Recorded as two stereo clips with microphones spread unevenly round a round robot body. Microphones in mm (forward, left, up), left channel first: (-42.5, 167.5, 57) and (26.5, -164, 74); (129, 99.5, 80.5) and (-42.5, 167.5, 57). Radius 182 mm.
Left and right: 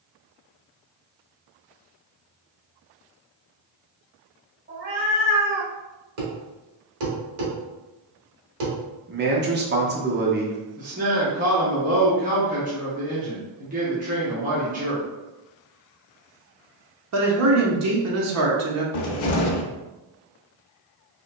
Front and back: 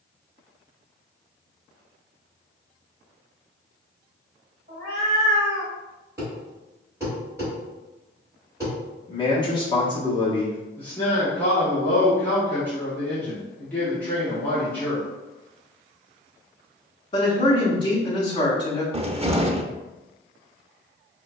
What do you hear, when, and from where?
4.7 s a cat meowing: 140° right, 1.3 m; by 5.7 s 170° right, 0.6 m
6.2 s a thud: 125° right, 1.4 m
9.1 s a man speaking: 70° right, 0.8 m
10.8 s a man speaking: 110° right, 1.2 m
17.1 s a man speaking: 85° right, 0.9 m
18.9 s a cupboard door: 100° left, 0.6 m